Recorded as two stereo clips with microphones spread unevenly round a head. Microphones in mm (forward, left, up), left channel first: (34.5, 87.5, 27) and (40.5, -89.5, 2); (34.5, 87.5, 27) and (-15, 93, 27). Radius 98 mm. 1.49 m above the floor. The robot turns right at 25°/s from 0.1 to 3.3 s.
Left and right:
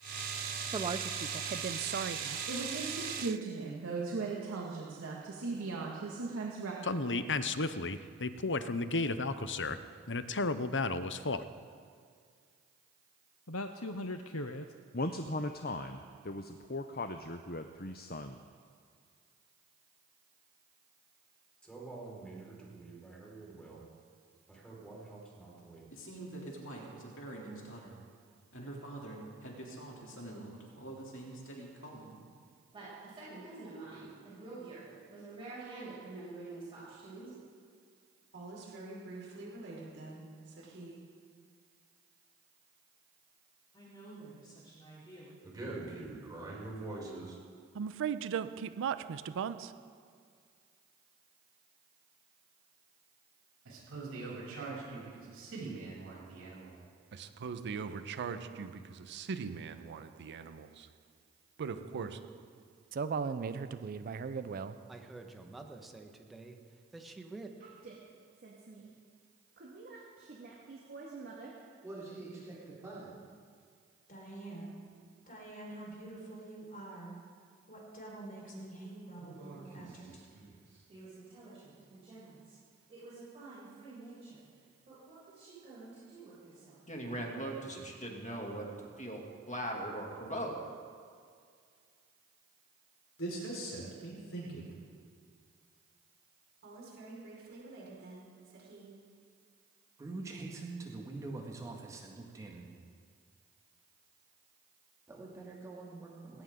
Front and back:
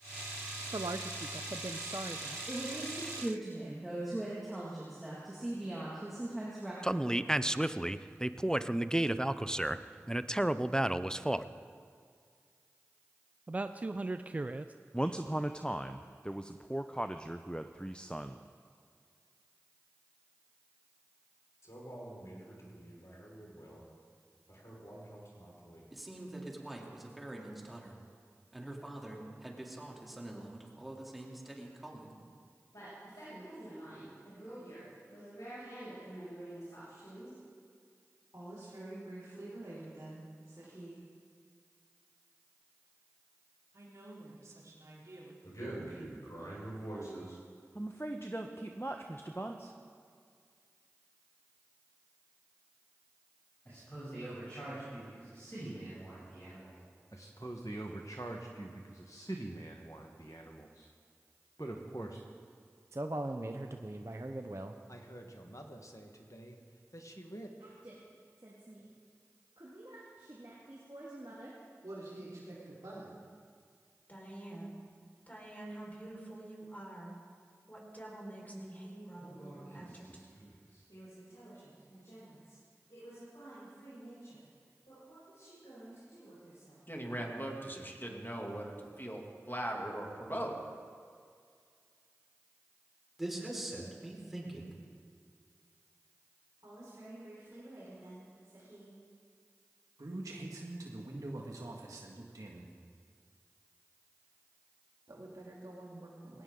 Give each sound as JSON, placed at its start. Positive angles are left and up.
{"t": 0.7, "sound": "a woman speaking", "azimuth_deg": -160, "distance_m": 0.5}
{"t": 2.5, "sound": "a woman speaking", "azimuth_deg": -115, "distance_m": 2.0}
{"t": 6.8, "sound": "a man speaking", "azimuth_deg": 70, "distance_m": 0.7}
{"t": 13.5, "sound": "a man speaking", "azimuth_deg": 110, "distance_m": 0.6}
{"t": 14.9, "sound": "a man speaking", "azimuth_deg": 65, "distance_m": 0.6}
{"t": 21.6, "sound": "a man speaking", "azimuth_deg": 5, "distance_m": 5.0}
{"t": 25.9, "sound": "a man speaking", "azimuth_deg": 85, "distance_m": 3.0}
{"t": 32.7, "sound": "a woman speaking", "azimuth_deg": -25, "distance_m": 6.5}
{"t": 38.3, "sound": "a woman speaking", "azimuth_deg": -125, "distance_m": 5.0}
{"t": 43.7, "sound": "a woman speaking", "azimuth_deg": 160, "distance_m": 4.5}
{"t": 45.4, "sound": "a man speaking", "azimuth_deg": -20, "distance_m": 6.5}
{"t": 47.8, "sound": "a woman speaking", "azimuth_deg": -80, "distance_m": 0.7}
{"t": 53.6, "sound": "a man speaking", "azimuth_deg": -85, "distance_m": 8.0}
{"t": 57.1, "sound": "a man speaking", "azimuth_deg": -65, "distance_m": 1.1}
{"t": 62.9, "sound": "a man speaking", "azimuth_deg": -130, "distance_m": 0.7}
{"t": 64.9, "sound": "a man speaking", "azimuth_deg": 0, "distance_m": 1.5}
{"t": 67.6, "sound": "a woman speaking", "azimuth_deg": -135, "distance_m": 1.9}
{"t": 71.8, "sound": "a man speaking", "azimuth_deg": -165, "distance_m": 4.5}
{"t": 74.1, "sound": "a woman speaking", "azimuth_deg": 50, "distance_m": 5.0}
{"t": 79.2, "sound": "a man speaking", "azimuth_deg": -70, "distance_m": 6.5}
{"t": 80.9, "sound": "a woman speaking", "azimuth_deg": -30, "distance_m": 7.0}
{"t": 86.9, "sound": "a man speaking", "azimuth_deg": 40, "distance_m": 2.5}
{"t": 93.2, "sound": "a man speaking", "azimuth_deg": 85, "distance_m": 5.5}
{"t": 96.6, "sound": "a woman speaking", "azimuth_deg": -135, "distance_m": 5.0}
{"t": 100.0, "sound": "a man speaking", "azimuth_deg": -165, "distance_m": 1.8}
{"t": 105.1, "sound": "a woman speaking", "azimuth_deg": -165, "distance_m": 2.5}